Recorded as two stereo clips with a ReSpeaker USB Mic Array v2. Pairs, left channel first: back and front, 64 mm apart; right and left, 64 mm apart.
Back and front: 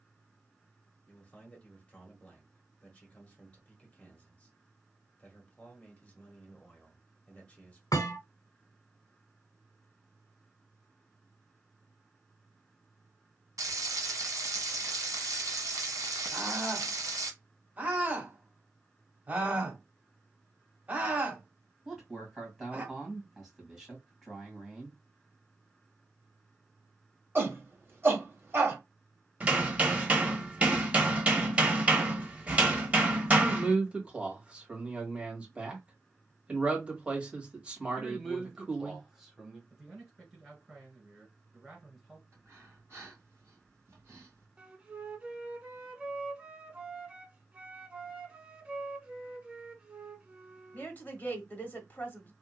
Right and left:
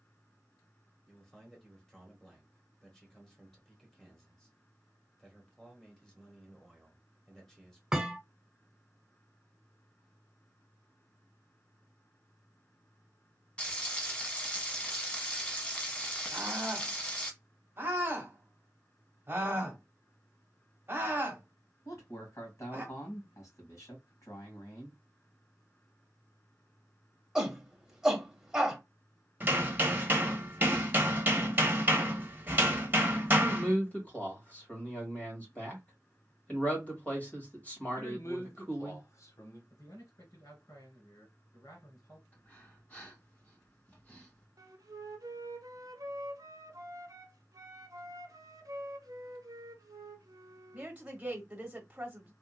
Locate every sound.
1.1 s a man speaking: 160° right, 1.4 m
7.9 s a thud: 170° left, 1.0 m
13.6 s frying: 20° right, 1.0 m
16.3 s a scream: 55° left, 1.4 m
21.9 s a man speaking: 80° right, 2 m
27.4 s a shout: 15° left, 1.4 m
29.4 s hammering: 55° left, 1.0 m
33.4 s a man speaking: 50° right, 1.7 m
38.0 s a man speaking: 80° right, 1.3 m
39.7 s a man speaking: 80° right, 2.5 m
42.3 s breathing: 35° right, 2.5 m
44.6 s a flute: 70° left, 0.8 m
50.7 s a woman speaking: 145° left, 1.2 m